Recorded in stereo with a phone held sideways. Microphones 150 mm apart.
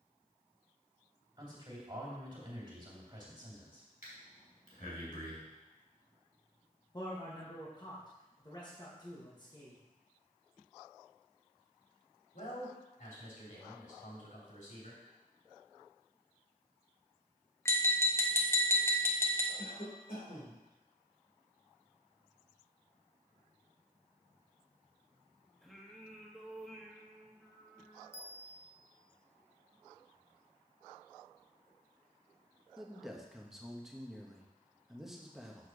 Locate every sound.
1.4 s a man speaking: 30° right (ahead or behind), 2.5 m
4.0 s breathing: 70° left (ahead or behind), 3 m
6.9 s a man speaking: 30° left (ahead or behind), 1.7 m
12.3 s a man speaking: 60° left (ahead or behind), 3.5 m
17.6 s tapping: 15° left (ahead or behind), 0.9 m
19.6 s a cough: 70° left (ahead or behind), 3.5 m
25.6 s singing: centre (ahead or behind), 1.4 m
28.1 s a bell: 15° left (ahead or behind), 0.9 m
32.8 s a man speaking: centre (ahead or behind), 1.2 m